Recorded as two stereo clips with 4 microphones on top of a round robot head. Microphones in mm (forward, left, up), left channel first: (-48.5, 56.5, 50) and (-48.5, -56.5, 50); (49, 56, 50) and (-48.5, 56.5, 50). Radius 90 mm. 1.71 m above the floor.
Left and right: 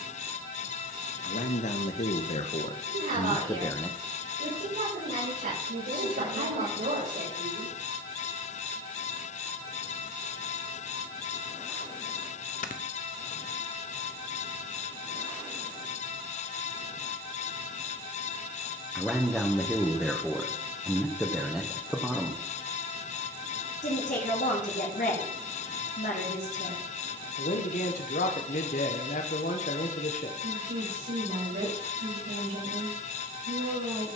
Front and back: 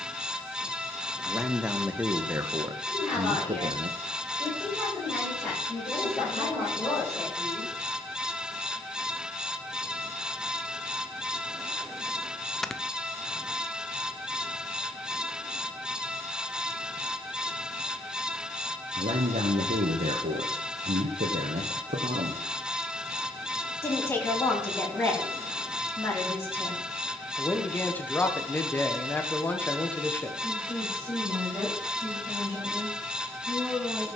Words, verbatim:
ran down the hill, therefore, to meet the baronet. In two thousand nineteen, Nigeria ran down the hill, therefore, to meet the baronet at the bottom. Didn't take her long to get ready, muttered Miss Tim. The wind began to drop at midday, and after lunch I went to the ship. You do see, Margaret, he began gently. You're right.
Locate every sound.
1.2 s a man speaking: 95° left, 1.8 m; by 3.9 s 165° left, 1.1 m
2.9 s a woman speaking: 80° right, 8 m
5.9 s a woman speaking: 75° right, 5.5 m
12.6 s snoring: 85° left, 1.0 m
18.9 s a man speaking: straight behind, 1.7 m
23.8 s a woman speaking: 65° left, 4.5 m
27.4 s a man speaking: 70° left, 1.8 m
30.4 s a woman speaking: 80° right, 8.5 m